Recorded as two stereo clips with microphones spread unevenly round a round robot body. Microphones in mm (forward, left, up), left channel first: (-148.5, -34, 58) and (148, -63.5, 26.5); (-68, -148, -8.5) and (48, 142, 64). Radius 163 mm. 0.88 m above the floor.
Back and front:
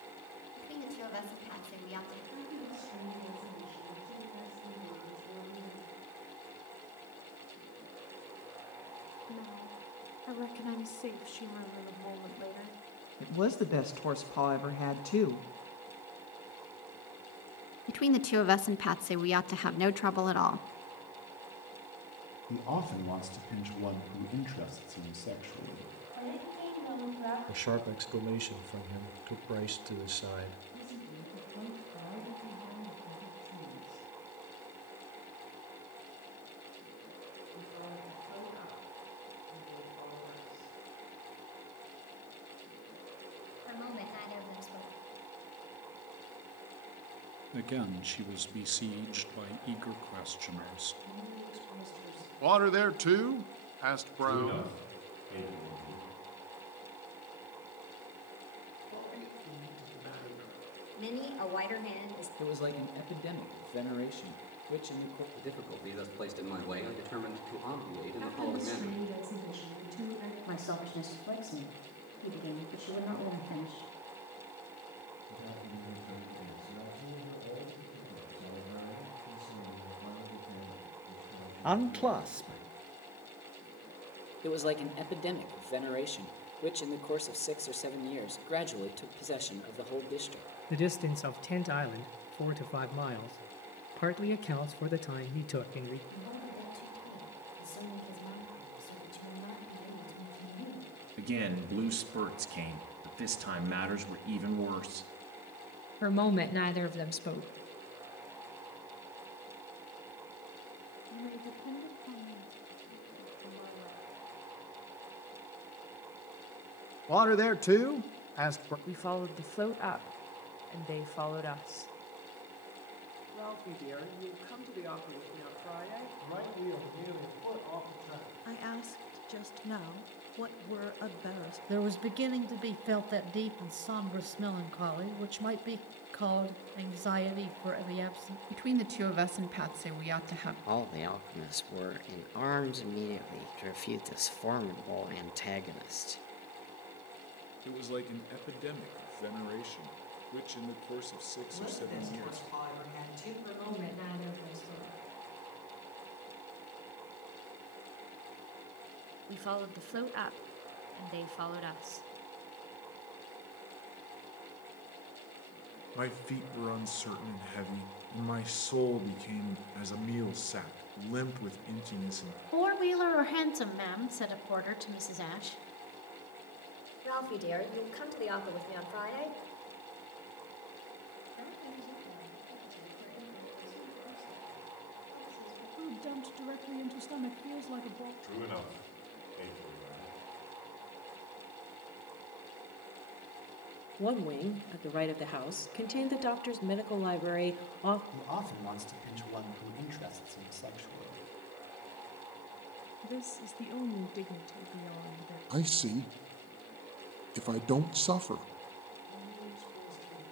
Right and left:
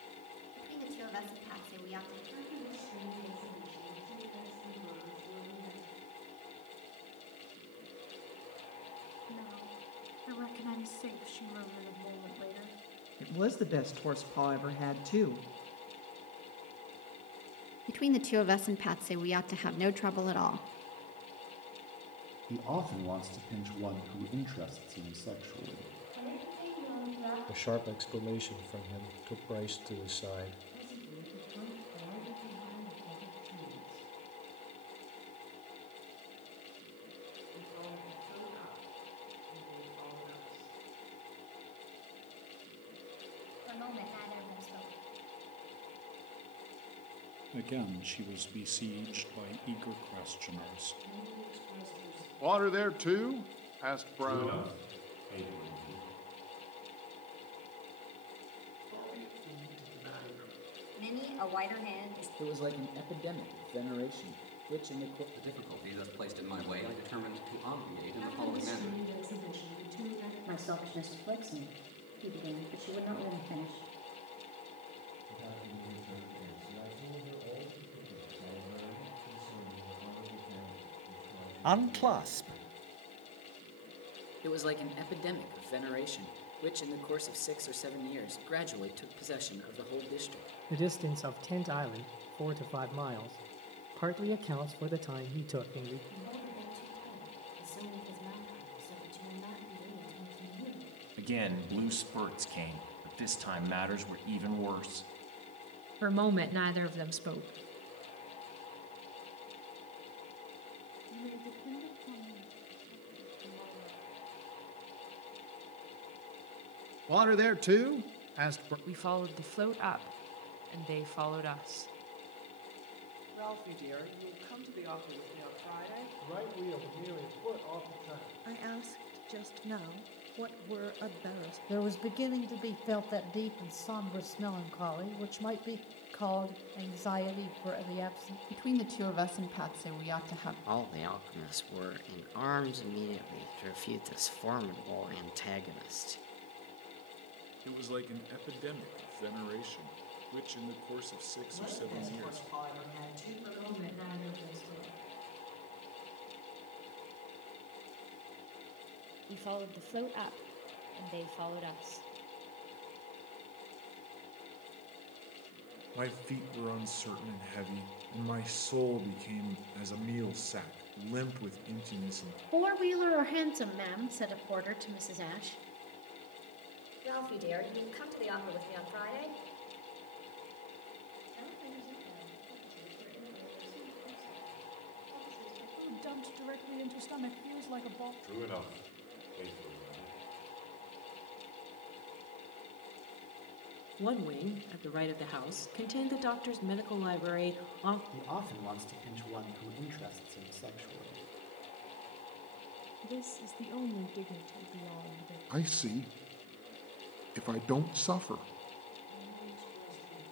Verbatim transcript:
I think the two of us have passed it. We have to. No, I reckon I'm safe, she murmured a moment later. It was the best horse Paul ever had, too. Between the two of us and Patsy, we ought to have no trouble at all. He often wants to pinch one who interests him sexually. A sharp exclamation from him took Bryce to the side. For a moment, neither of them spoke. Again, she was besieged by eager questioners. Water there, too? Asked Brown. Many a whiter hand is... It was like an epidemic of veneration, which in the... The difficulty thus placed in my way, I determined to obviate in the following manner. My selfishness afflicts me, he began, but she would not let him finish. Unclasp. It was like an epidemic of veneration, which in the course of six or seven years gradually took possession of the whole district. The distance of Tent Island, four to five miles, partly accounts for the time he took in re- Again, blue spurts came, but this time matters were even worse. For a moment, neither of them spoke. Water there, too? Asked Br- We followed the float up, and they followed us. Ralphie, dear, you'll come to the opera with me on Friday? Right, we are nearly put off the track. I asked just now what were embarrassed. There was beginning to be felt that deep and somber melancholy, which might be called anxiety for the absent. Between the two of us and Patsy, we ought to have... All the alchemists were in arms immediately to refute this formidable antagonist. It was like an epidemic of veneration, which in the course of six or seven years... We followed the float up, and they followed us. My feet were uncertain and heavy, and my soul became as a meal sack, limp with emptiness and... Four-wheeler or hansom, ma'am, said a porter to Missus Ashe. Ralphie, dear, you'll come to the opera with me on Friday? Food dumped directly into stomach feels like a ball. True enough. One wing, at the right of the house, contained the doctor's medical library. Off- he often wants to pinch one who interests him sexually. This is the only dignity beyond this. I see. If I don't suffer.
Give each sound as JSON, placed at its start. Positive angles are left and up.
{"t": 0.6, "sound": "a woman speaking", "azimuth_deg": -165, "distance_m": 5.5}
{"t": 2.3, "sound": "a woman speaking", "azimuth_deg": 60, "distance_m": 7.0}
{"t": 9.3, "sound": "a woman speaking", "azimuth_deg": -150, "distance_m": 1.5}
{"t": 13.2, "sound": "a man speaking", "azimuth_deg": -155, "distance_m": 0.8}
{"t": 17.9, "sound": "a woman speaking", "azimuth_deg": -160, "distance_m": 0.6}
{"t": 22.5, "sound": "a man speaking", "azimuth_deg": 150, "distance_m": 1.4}
{"t": 26.1, "sound": "a woman speaking", "azimuth_deg": 30, "distance_m": 5.0}
{"t": 27.5, "sound": "a man speaking", "azimuth_deg": -25, "distance_m": 0.9}
{"t": 30.7, "sound": "a woman speaking", "azimuth_deg": 155, "distance_m": 4.5}
{"t": 37.5, "sound": "a woman speaking", "azimuth_deg": 120, "distance_m": 6.5}
{"t": 43.7, "sound": "a woman speaking", "azimuth_deg": -150, "distance_m": 5.0}
{"t": 47.5, "sound": "a man speaking", "azimuth_deg": 0, "distance_m": 0.7}
{"t": 51.0, "sound": "a woman speaking", "azimuth_deg": 50, "distance_m": 7.0}
{"t": 52.4, "sound": "a man speaking", "azimuth_deg": -25, "distance_m": 0.7}
{"t": 54.2, "sound": "a man speaking", "azimuth_deg": 110, "distance_m": 8.5}
{"t": 58.9, "sound": "a man speaking", "azimuth_deg": 115, "distance_m": 7.0}
{"t": 61.0, "sound": "a woman speaking", "azimuth_deg": -145, "distance_m": 3.0}
{"t": 62.4, "sound": "a man speaking", "azimuth_deg": 150, "distance_m": 1.1}
{"t": 65.3, "sound": "a man speaking", "azimuth_deg": 95, "distance_m": 3.5}
{"t": 68.2, "sound": "a woman speaking", "azimuth_deg": 85, "distance_m": 6.0}
{"t": 70.5, "sound": "a woman speaking", "azimuth_deg": 130, "distance_m": 1.7}
{"t": 75.3, "sound": "a man speaking", "azimuth_deg": 130, "distance_m": 4.5}
{"t": 81.6, "sound": "a man speaking", "azimuth_deg": 75, "distance_m": 0.6}
{"t": 84.4, "sound": "a man speaking", "azimuth_deg": -115, "distance_m": 1.2}
{"t": 90.7, "sound": "a man speaking", "azimuth_deg": 160, "distance_m": 0.6}
{"t": 96.1, "sound": "a woman speaking", "azimuth_deg": -170, "distance_m": 5.5}
{"t": 101.2, "sound": "a man speaking", "azimuth_deg": 50, "distance_m": 1.1}
{"t": 106.0, "sound": "a woman speaking", "azimuth_deg": 120, "distance_m": 1.0}
{"t": 111.1, "sound": "a woman speaking", "azimuth_deg": -165, "distance_m": 1.6}
{"t": 117.1, "sound": "a man speaking", "azimuth_deg": 95, "distance_m": 0.5}
{"t": 118.9, "sound": "a woman speaking", "azimuth_deg": 90, "distance_m": 0.6}
{"t": 123.3, "sound": "a woman speaking", "azimuth_deg": 90, "distance_m": 1.6}
{"t": 126.2, "sound": "a man speaking", "azimuth_deg": 165, "distance_m": 3.0}
{"t": 128.4, "sound": "a woman speaking", "azimuth_deg": 130, "distance_m": 0.8}
{"t": 131.7, "sound": "a man speaking", "azimuth_deg": -40, "distance_m": 1.0}
{"t": 138.5, "sound": "a woman speaking", "azimuth_deg": -45, "distance_m": 1.0}
{"t": 140.7, "sound": "a man speaking", "azimuth_deg": -130, "distance_m": 0.6}
{"t": 147.7, "sound": "a man speaking", "azimuth_deg": 120, "distance_m": 1.0}
{"t": 151.4, "sound": "a man speaking", "azimuth_deg": -160, "distance_m": 9.0}
{"t": 153.4, "sound": "a woman speaking", "azimuth_deg": -165, "distance_m": 9.0}
{"t": 159.3, "sound": "a woman speaking", "azimuth_deg": -5, "distance_m": 0.8}
{"t": 165.9, "sound": "a man speaking", "azimuth_deg": 130, "distance_m": 1.1}
{"t": 172.5, "sound": "a woman speaking", "azimuth_deg": 135, "distance_m": 1.2}
{"t": 177.0, "sound": "a woman speaking", "azimuth_deg": -155, "distance_m": 3.0}
{"t": 181.3, "sound": "a woman speaking", "azimuth_deg": 130, "distance_m": 6.5}
{"t": 185.8, "sound": "a woman speaking", "azimuth_deg": 60, "distance_m": 1.4}
{"t": 188.2, "sound": "a man speaking", "azimuth_deg": 170, "distance_m": 3.0}
{"t": 194.0, "sound": "a woman speaking", "azimuth_deg": -125, "distance_m": 1.3}
{"t": 198.1, "sound": "a man speaking", "azimuth_deg": 165, "distance_m": 2.0}
{"t": 203.0, "sound": "a woman speaking", "azimuth_deg": -145, "distance_m": 1.0}
{"t": 205.5, "sound": "a man speaking", "azimuth_deg": -40, "distance_m": 0.6}
{"t": 209.1, "sound": "a woman speaking", "azimuth_deg": -165, "distance_m": 8.5}